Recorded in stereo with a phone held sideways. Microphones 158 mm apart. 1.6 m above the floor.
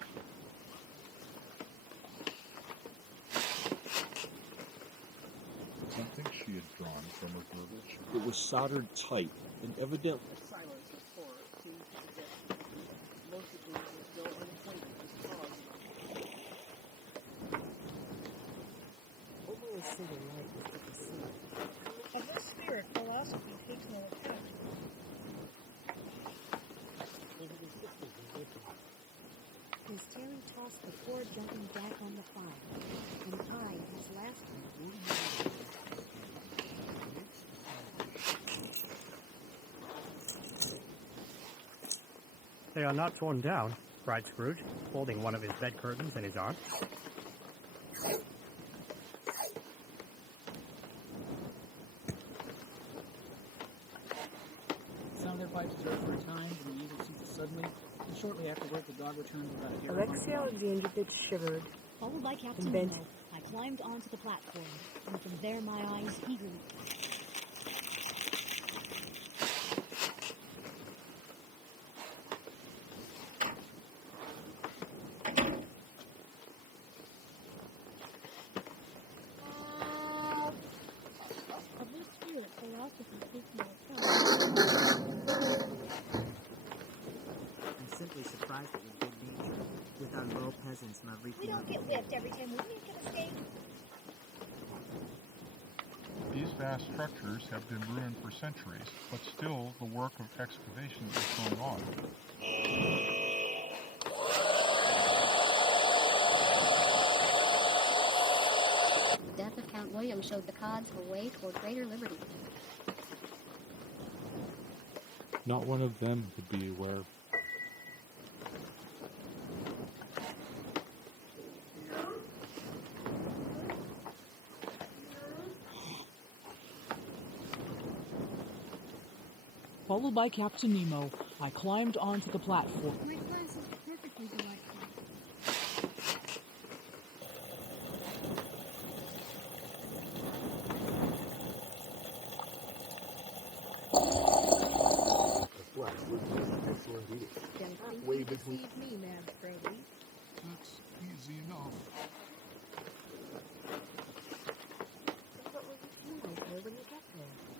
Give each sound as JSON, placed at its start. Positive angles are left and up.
{"t": 5.9, "sound": "a man speaking", "side_deg": -75}
{"t": 8.1, "sound": "a man speaking", "side_deg": -40}
{"t": 10.3, "sound": "a man speaking", "side_deg": -25}
{"t": 15.8, "sound": "a splash", "side_deg": -45}
{"t": 19.5, "sound": "a woman speaking", "side_deg": -15}
{"t": 22.1, "sound": "a woman speaking", "side_deg": 60}
{"t": 27.4, "sound": "a man speaking", "side_deg": -55}
{"t": 29.9, "sound": "a woman speaking", "side_deg": -60}
{"t": 34.5, "sound": "a man speaking", "side_deg": 85}
{"t": 38.5, "sound": "keys jangling", "side_deg": 20}
{"t": 42.8, "sound": "a man speaking", "side_deg": -15}
{"t": 46.6, "sound": "tape being pulled", "side_deg": -75}
{"t": 52.1, "sound": "a thud", "side_deg": 15}
{"t": 55.1, "sound": "a man speaking", "side_deg": 40}
{"t": 59.9, "sound": "a woman speaking", "side_deg": -15}
{"t": 62.0, "sound": "a woman speaking", "side_deg": -50}
{"t": 66.7, "sound": "crumpling", "side_deg": 50}
{"t": 73.4, "sound": "a door slam", "side_deg": -55}
{"t": 79.4, "sound": "a shout", "side_deg": -30}
{"t": 81.8, "sound": "a woman speaking", "side_deg": -45}
{"t": 84.0, "sound": "a sliding door", "side_deg": -25}
{"t": 87.8, "sound": "a man speaking", "side_deg": 20}
{"t": 91.4, "sound": "a woman speaking", "side_deg": 55}
{"t": 96.3, "sound": "a man speaking", "side_deg": 5}
{"t": 102.4, "sound": "a car horn", "side_deg": -55}
{"t": 104.0, "sound": "a hair dryer", "side_deg": 30}
{"t": 109.3, "sound": "a woman speaking", "side_deg": 5}
{"t": 115.5, "sound": "a man speaking", "side_deg": -45}
{"t": 117.3, "sound": "a piano", "side_deg": 25}
{"t": 121.8, "sound": "a child speaking", "side_deg": 15}
{"t": 125.7, "sound": "a zipper", "side_deg": -45}
{"t": 129.9, "sound": "a woman speaking", "side_deg": 35}
{"t": 133.0, "sound": "a woman speaking", "side_deg": -85}
{"t": 137.2, "sound": "boiling", "side_deg": 45}
{"t": 143.9, "sound": "boiling", "side_deg": 35}
{"t": 145.6, "sound": "a man speaking", "side_deg": -25}
{"t": 147.6, "sound": "a woman speaking", "side_deg": 70}
{"t": 150.4, "sound": "a man speaking", "side_deg": 5}
{"t": 155.4, "sound": "a woman speaking", "side_deg": 10}